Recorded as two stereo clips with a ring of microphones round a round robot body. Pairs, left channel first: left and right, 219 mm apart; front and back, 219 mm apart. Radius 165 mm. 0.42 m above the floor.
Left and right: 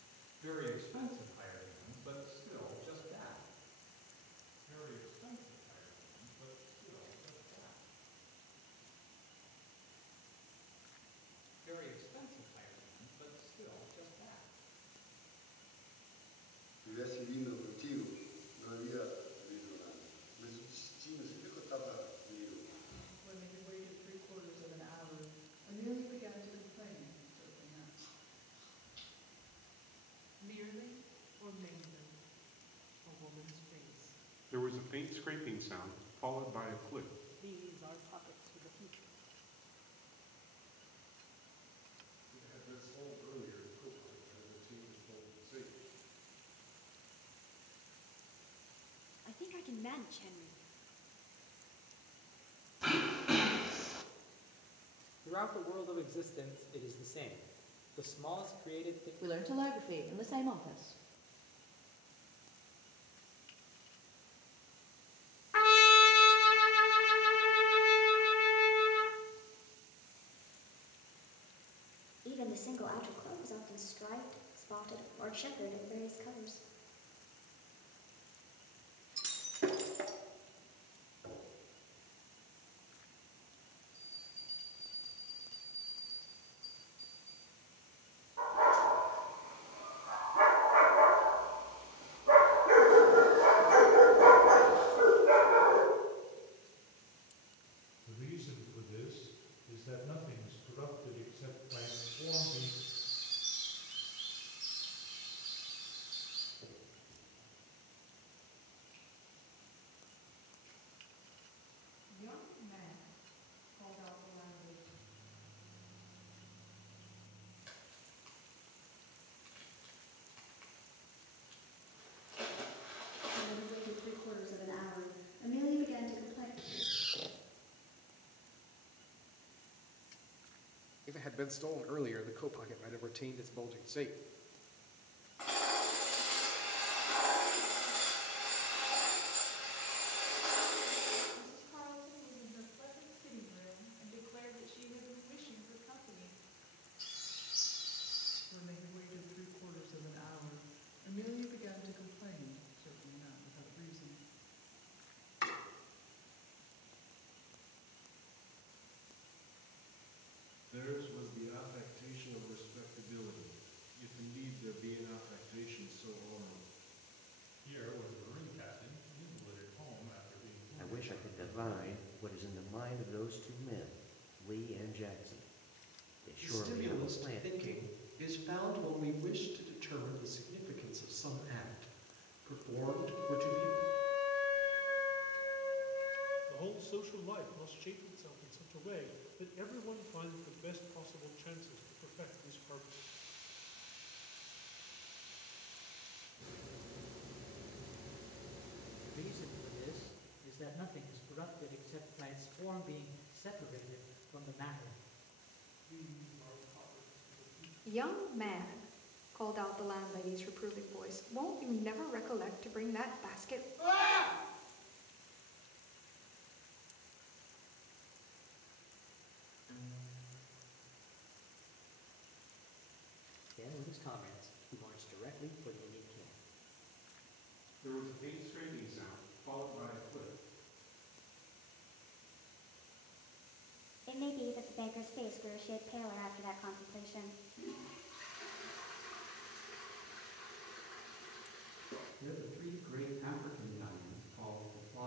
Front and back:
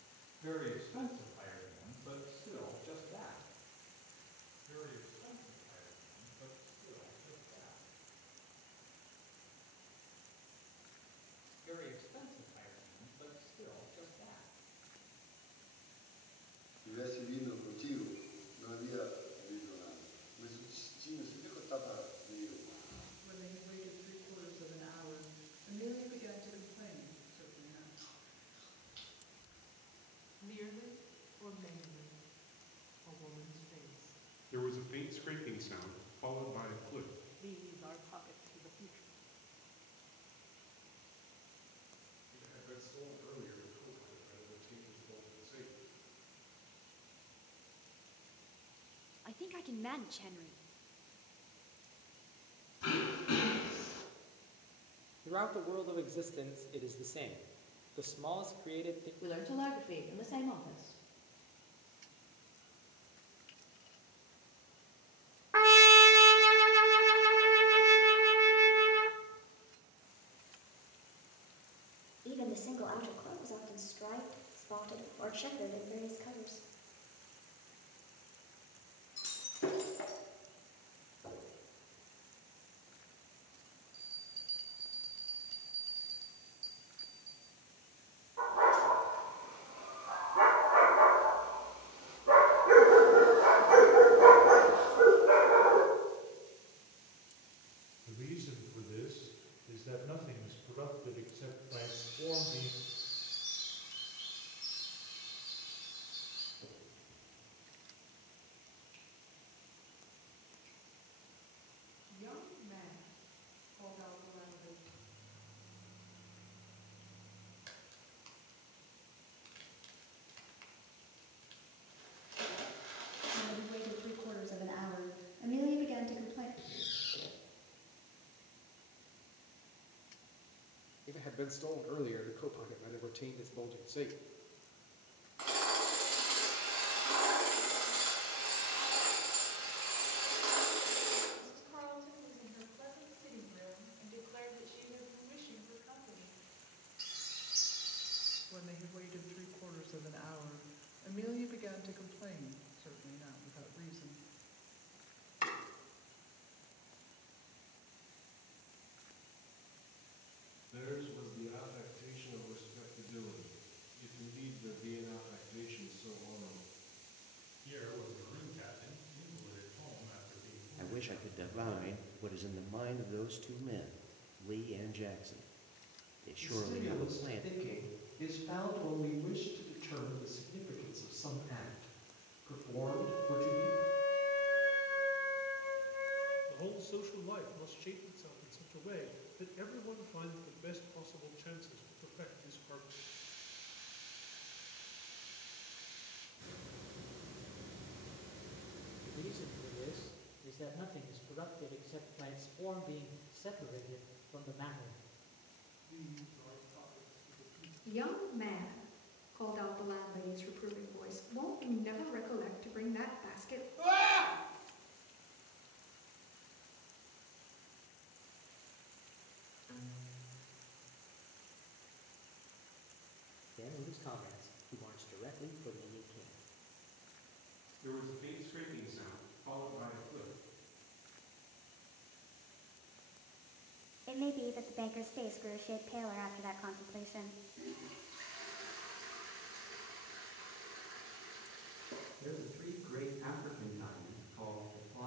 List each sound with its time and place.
0.4 s a man speaking: 100° right, 3 m; by 3.4 s 95° right, 4.5 m
4.7 s a man speaking: 160° left, 3 m
11.6 s a man speaking: 45° left, 3 m
16.9 s a man speaking: 65° left, 2.5 m
23.2 s a woman speaking: 175° right, 3.5 m
28.0 s chewing: 165° right, 4.5 m
30.4 s a woman speaking: 85° right, 1.8 m
34.5 s a man speaking: 15° right, 1.6 m
37.4 s a woman speaking: 110° right, 0.8 m
42.3 s a man speaking: 165° right, 3 m
49.2 s a woman speaking: 90° left, 0.8 m
52.8 s throat clearing: straight ahead, 1.3 m
55.2 s a man speaking: 140° left, 0.9 m
59.2 s a woman speaking: 35° right, 0.9 m
65.5 s a trumpet: 100° left, 0.7 m
72.2 s a woman speaking: 50° left, 2 m
79.2 s breaking glass: 55° right, 1.6 m
81.2 s knocking: 90° right, 4.5 m
83.9 s a bell: 155° right, 1.1 m
88.4 s a dog barking: 135° right, 5 m
98.1 s a man speaking: 140° left, 1.8 m
101.7 s a bird: 80° right, 3.5 m
106.6 s a finger snap: 150° right, 2.5 m
112.1 s a woman speaking: 150° left, 2.5 m
114.9 s a microwave: 160° right, 1.7 m
117.7 s a crack: 175° right, 1.7 m
123.3 s a woman speaking: 125° left, 3 m
126.6 s a squeak: 5° right, 0.8 m
131.1 s a man speaking: 5° left, 0.8 m
135.4 s hammering: straight behind, 2.5 m
141.3 s a woman speaking: 145° left, 2.5 m
147.0 s a bird: 150° left, 1.9 m
148.5 s a woman speaking: 85° left, 1.9 m
155.4 s chopping: 55° left, 2.5 m
160.7 s a man speaking: 115° right, 4 m
167.7 s a man speaking: 160° left, 3.5 m
170.8 s a man speaking: 160° left, 0.8 m
176.4 s a man speaking: 80° right, 2.5 m
182.8 s a flute: 105° left, 2.5 m
186.5 s a man speaking: 40° left, 1.4 m
192.9 s frying: 160° left, 2.5 m
196.4 s a hiss: 170° right, 3 m
199.1 s a man speaking: 65° left, 1.4 m
205.9 s a woman speaking: 175° right, 5 m
207.8 s a woman speaking: 5° left, 1.7 m
213.8 s a scream: 130° left, 3.5 m
219.7 s a guitar: 80° left, 2.5 m
223.6 s a man speaking: 55° left, 1.0 m
227.8 s a man speaking: 150° left, 4.5 m
234.1 s a woman speaking: 120° left, 1.0 m
237.6 s a toilet flushing: 155° left, 2.5 m
242.2 s a man speaking: 145° right, 4.5 m